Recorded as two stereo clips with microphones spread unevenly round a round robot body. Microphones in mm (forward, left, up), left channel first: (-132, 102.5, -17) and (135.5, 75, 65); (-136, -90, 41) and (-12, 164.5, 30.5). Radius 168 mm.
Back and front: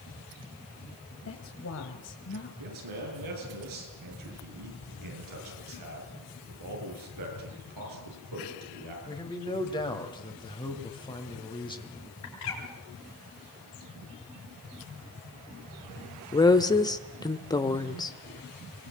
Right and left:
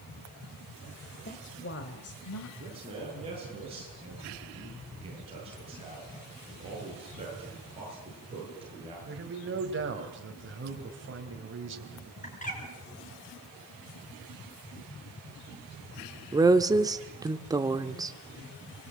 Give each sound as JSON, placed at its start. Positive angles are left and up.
{"t": 1.2, "sound": "a woman speaking", "azimuth_deg": -170, "distance_m": 2.0}
{"t": 2.6, "sound": "a man speaking", "azimuth_deg": -10, "distance_m": 9.0}
{"t": 9.1, "sound": "a man speaking", "azimuth_deg": 110, "distance_m": 2.5}
{"t": 12.2, "sound": "a bird", "azimuth_deg": 180, "distance_m": 7.0}
{"t": 16.3, "sound": "a woman speaking", "azimuth_deg": 130, "distance_m": 1.1}